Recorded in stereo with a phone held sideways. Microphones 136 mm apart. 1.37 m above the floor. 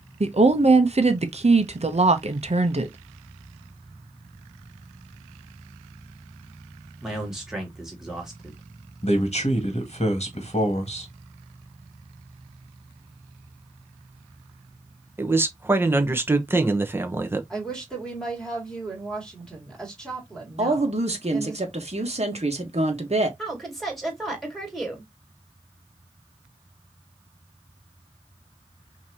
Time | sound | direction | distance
0.2 | a woman speaking | 50° right (ahead or behind) | 0.9 m
7.0 | a man speaking | 5° right (ahead or behind) | 2.5 m
9.0 | a man speaking | 50° left (ahead or behind) | 1.8 m
15.2 | a man speaking | 15° right (ahead or behind) | 1.0 m
17.5 | a woman speaking | 5° left (ahead or behind) | 2.5 m
20.6 | a woman speaking | 50° right (ahead or behind) | 1.5 m
23.4 | a woman speaking | centre (ahead or behind) | 2.5 m